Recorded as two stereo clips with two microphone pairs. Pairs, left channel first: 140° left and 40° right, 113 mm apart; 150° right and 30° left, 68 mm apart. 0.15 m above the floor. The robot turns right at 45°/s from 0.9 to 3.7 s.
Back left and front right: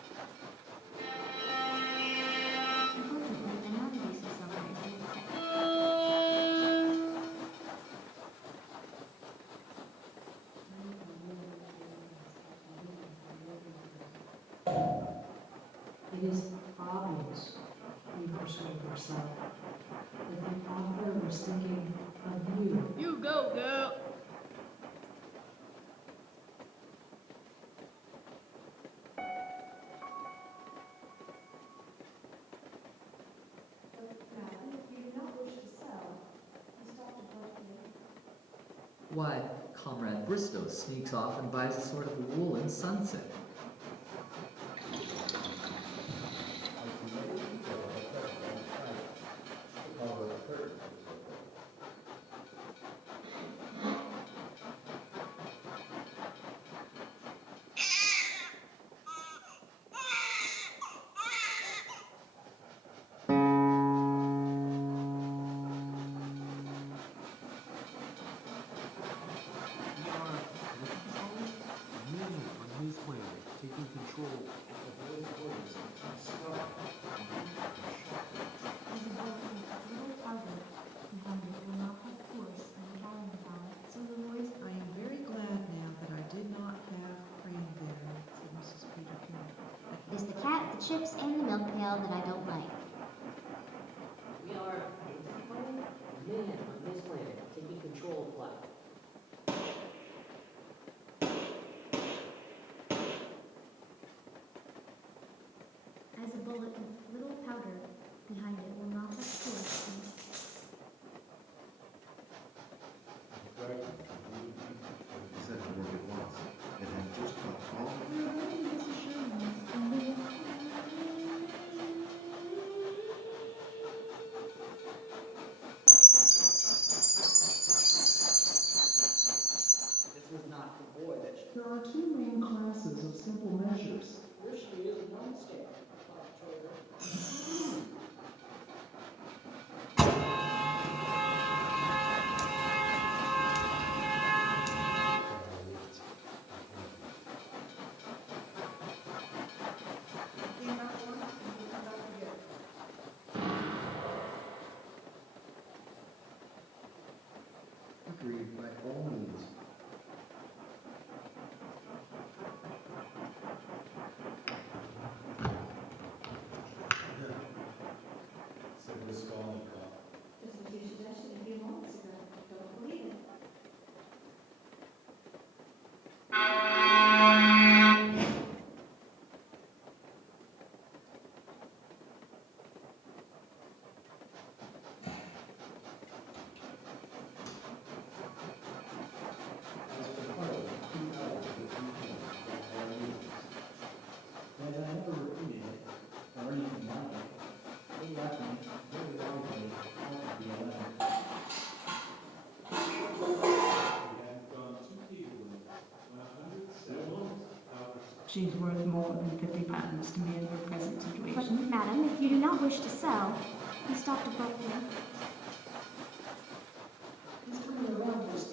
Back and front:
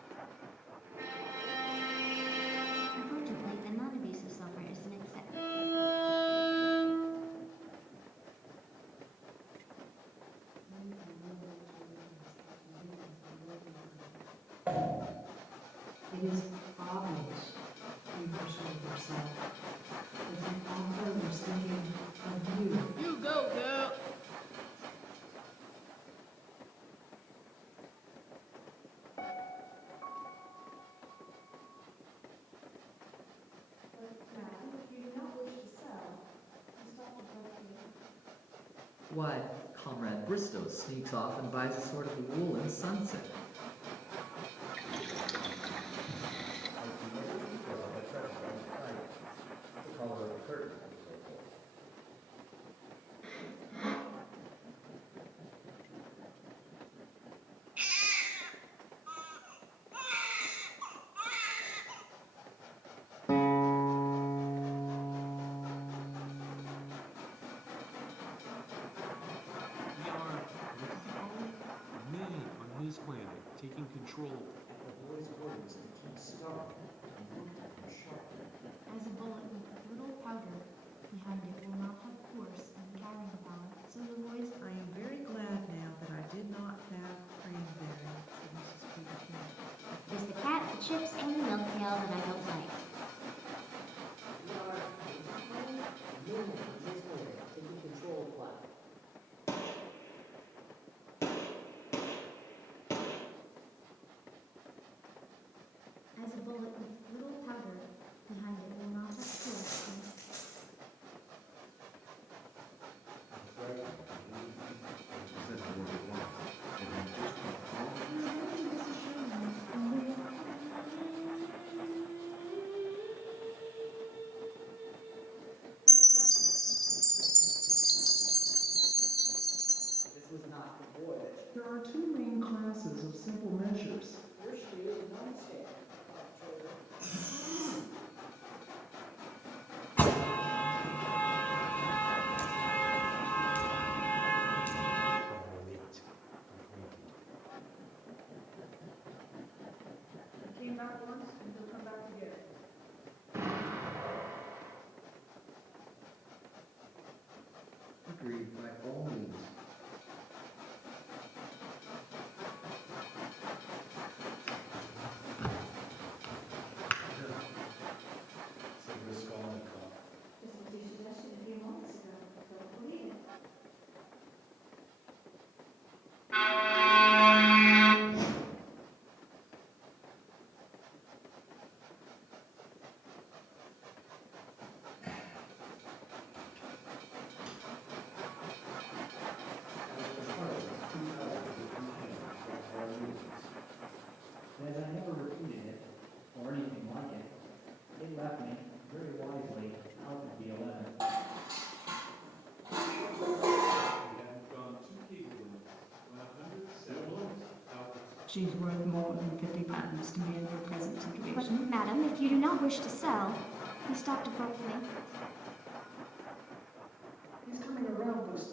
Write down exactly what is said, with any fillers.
Importantly, the non-invasive software is nearly set. It is obvious you persuade yourself that the author was thinking of you. You go, girl! Why, Comrade Bristow sneaks off and buys a sort of woolen sunset. Taking control. If the boys' words keep stuck, as the bullet gets a little harder, the handle will not have force and carrying power. So the voice, I am very glad now that I did not have cranberry, said Missus Peterkin. It is the cat, the chips, and the milk pail that I don't like. We are men on this planet taking control of life. As a bullet with little powder behind it will not have force. He said the word at once. It had just been called. This was not the voyage. There are two main classes of simple measures. First is one step. Came back once and he'll come back again. Agreed by all means. This was your suggestion a few moments ago. Don't believe it. As I never repeated it, or anything like it, they left me, very wisely, out of the eleven. We hadn't gone two cable lengths when a hundred seven out. She's worth more than fifty pounds to me in her present situation. But, madam, if you do not wish to sell, he stopped abruptly.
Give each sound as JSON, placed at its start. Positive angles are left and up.
{"t": 1.0, "sound": "a violin", "azimuth_deg": -15, "distance_m": 6.5}
{"t": 3.0, "sound": "a woman speaking", "azimuth_deg": 135, "distance_m": 1.1}
{"t": 5.3, "sound": "a violin", "azimuth_deg": 160, "distance_m": 5.5}
{"t": 10.7, "sound": "a woman speaking", "azimuth_deg": 110, "distance_m": 6.5}
{"t": 14.7, "sound": "a pop", "azimuth_deg": -35, "distance_m": 4.5}
{"t": 16.1, "sound": "a woman speaking", "azimuth_deg": -30, "distance_m": 2.0}
{"t": 23.0, "sound": "a child speaking", "azimuth_deg": -110, "distance_m": 0.6}
{"t": 29.2, "sound": "a piano", "azimuth_deg": -145, "distance_m": 0.8}
{"t": 34.0, "sound": "a woman speaking", "azimuth_deg": -105, "distance_m": 6.0}
{"t": 39.1, "sound": "a man speaking", "azimuth_deg": 180, "distance_m": 1.6}
{"t": 44.8, "sound": "boiling", "azimuth_deg": -70, "distance_m": 0.8}
{"t": 46.8, "sound": "a man speaking", "azimuth_deg": -40, "distance_m": 5.0}
{"t": 53.2, "sound": "sawing", "azimuth_deg": -75, "distance_m": 0.9}
{"t": 57.8, "sound": "a baby crying", "azimuth_deg": 60, "distance_m": 1.3}
{"t": 63.3, "sound": "a guitar", "azimuth_deg": -110, "distance_m": 1.4}
{"t": 70.0, "sound": "a man speaking", "azimuth_deg": -40, "distance_m": 1.0}
{"t": 74.7, "sound": "a man speaking", "azimuth_deg": -145, "distance_m": 3.5}
{"t": 78.9, "sound": "a woman speaking", "azimuth_deg": -35, "distance_m": 1.1}
{"t": 84.6, "sound": "a woman speaking", "azimuth_deg": 165, "distance_m": 1.5}
{"t": 90.1, "sound": "a woman speaking", "azimuth_deg": 155, "distance_m": 1.2}
{"t": 94.4, "sound": "a man speaking", "azimuth_deg": 45, "distance_m": 5.5}
{"t": 99.5, "sound": "a gunshot", "azimuth_deg": -110, "distance_m": 1.7}
{"t": 106.2, "sound": "a woman speaking", "azimuth_deg": -160, "distance_m": 1.8}
{"t": 109.1, "sound": "a dropped coin", "azimuth_deg": -120, "distance_m": 6.0}
{"t": 113.3, "sound": "a man speaking", "azimuth_deg": 65, "distance_m": 5.5}
{"t": 115.3, "sound": "a man speaking", "azimuth_deg": -95, "distance_m": 2.0}
{"t": 118.1, "sound": "a woman speaking", "azimuth_deg": 20, "distance_m": 2.5}
{"t": 120.3, "sound": "singing", "azimuth_deg": 80, "distance_m": 3.5}
{"t": 125.9, "sound": "a chime", "azimuth_deg": -160, "distance_m": 0.6}
{"t": 130.1, "sound": "a man speaking", "azimuth_deg": -125, "distance_m": 4.0}
{"t": 131.5, "sound": "a woman speaking", "azimuth_deg": 135, "distance_m": 1.7}
{"t": 134.4, "sound": "a woman speaking", "azimuth_deg": 155, "distance_m": 4.0}
{"t": 137.0, "sound": "a zipper", "azimuth_deg": -30, "distance_m": 3.0}
{"t": 140.0, "sound": "an alarm", "azimuth_deg": -135, "distance_m": 2.0}
{"t": 145.3, "sound": "a man speaking", "azimuth_deg": 135, "distance_m": 2.5}
{"t": 150.4, "sound": "a woman speaking", "azimuth_deg": -110, "distance_m": 3.0}
{"t": 153.3, "sound": "an explosion", "azimuth_deg": -15, "distance_m": 3.0}
{"t": 158.1, "sound": "a man speaking", "azimuth_deg": -90, "distance_m": 1.9}
{"t": 164.5, "sound": "a drawer", "azimuth_deg": 180, "distance_m": 0.9}
{"t": 167.1, "sound": "a man speaking", "azimuth_deg": -50, "distance_m": 6.0}
{"t": 170.4, "sound": "a woman speaking", "azimuth_deg": -150, "distance_m": 3.5}
{"t": 176.3, "sound": "a violin", "azimuth_deg": 165, "distance_m": 1.4}
{"t": 178.1, "sound": "a whoosh", "azimuth_deg": -150, "distance_m": 1.3}
{"t": 184.6, "sound": "a cupboard door", "azimuth_deg": 135, "distance_m": 1.2}
{"t": 187.5, "sound": "a microwave", "azimuth_deg": 95, "distance_m": 1.1}
{"t": 189.9, "sound": "a man speaking", "azimuth_deg": 100, "distance_m": 5.5}
{"t": 194.6, "sound": "a man speaking", "azimuth_deg": -85, "distance_m": 3.5}
{"t": 201.0, "sound": "dishes clattering", "azimuth_deg": 30, "distance_m": 2.5}
{"t": 204.0, "sound": "a man speaking", "azimuth_deg": -50, "distance_m": 5.5}
{"t": 206.9, "sound": "a man speaking", "azimuth_deg": 170, "distance_m": 2.5}
{"t": 208.3, "sound": "a woman speaking", "azimuth_deg": 175, "distance_m": 1.5}
{"t": 211.3, "sound": "a woman speaking", "azimuth_deg": -85, "distance_m": 1.0}
{"t": 217.5, "sound": "a woman speaking", "azimuth_deg": -35, "distance_m": 4.5}